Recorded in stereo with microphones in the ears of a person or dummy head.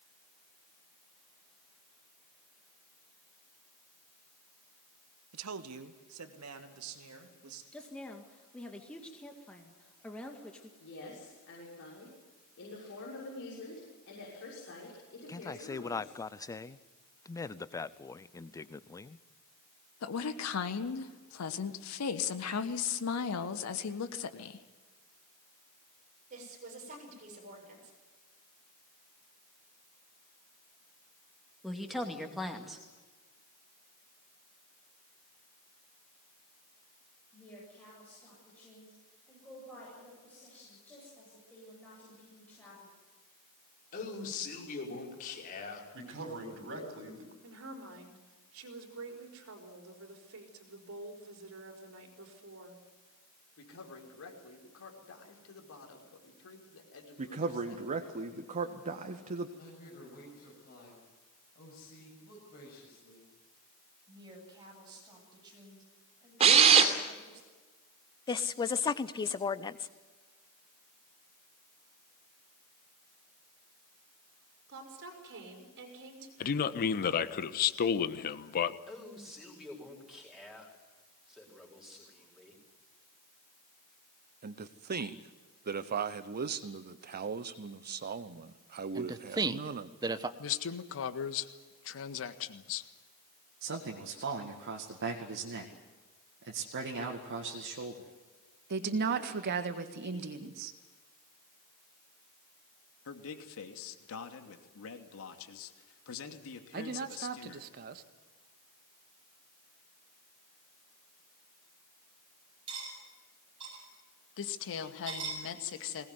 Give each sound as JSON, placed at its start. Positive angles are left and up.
{"t": 5.3, "sound": "a man speaking", "side_deg": -85, "distance_m": 1.2}
{"t": 7.7, "sound": "a woman speaking", "side_deg": 5, "distance_m": 2.0}
{"t": 10.8, "sound": "a woman speaking", "side_deg": 65, "distance_m": 6.5}
{"t": 15.3, "sound": "a man speaking", "side_deg": 20, "distance_m": 0.7}
{"t": 20.0, "sound": "a woman speaking", "side_deg": 85, "distance_m": 1.4}
{"t": 26.3, "sound": "a woman speaking", "side_deg": -40, "distance_m": 8.0}
{"t": 31.6, "sound": "a woman speaking", "side_deg": 0, "distance_m": 2.0}
{"t": 37.3, "sound": "a woman speaking", "side_deg": 10, "distance_m": 9.0}
{"t": 43.9, "sound": "a man speaking", "side_deg": 45, "distance_m": 5.5}
{"t": 45.9, "sound": "a man speaking", "side_deg": -70, "distance_m": 6.0}
{"t": 47.4, "sound": "a woman speaking", "side_deg": -80, "distance_m": 4.0}
{"t": 53.6, "sound": "a man speaking", "side_deg": 75, "distance_m": 5.0}
{"t": 57.2, "sound": "a man speaking", "side_deg": -40, "distance_m": 1.4}
{"t": 59.6, "sound": "a man speaking", "side_deg": 50, "distance_m": 8.0}
{"t": 64.1, "sound": "a woman speaking", "side_deg": -20, "distance_m": 8.0}
{"t": 66.4, "sound": "a drill", "side_deg": -35, "distance_m": 2.5}
{"t": 68.3, "sound": "a woman speaking", "side_deg": 25, "distance_m": 0.8}
{"t": 74.7, "sound": "a woman speaking", "side_deg": -65, "distance_m": 6.0}
{"t": 76.4, "sound": "a man speaking", "side_deg": 50, "distance_m": 1.2}
{"t": 78.9, "sound": "a man speaking", "side_deg": 0, "distance_m": 4.5}
{"t": 84.4, "sound": "a man speaking", "side_deg": -45, "distance_m": 1.0}
{"t": 89.0, "sound": "a man speaking", "side_deg": -20, "distance_m": 1.2}
{"t": 90.4, "sound": "a man speaking", "side_deg": 70, "distance_m": 1.5}
{"t": 93.6, "sound": "a man speaking", "side_deg": -60, "distance_m": 1.9}
{"t": 98.7, "sound": "a woman speaking", "side_deg": -50, "distance_m": 1.7}
{"t": 103.0, "sound": "a man speaking", "side_deg": 75, "distance_m": 2.5}
{"t": 106.7, "sound": "a man speaking", "side_deg": -50, "distance_m": 1.5}
{"t": 112.7, "sound": "cutlery clinking", "side_deg": -30, "distance_m": 7.5}
{"t": 114.4, "sound": "a woman speaking", "side_deg": 70, "distance_m": 2.0}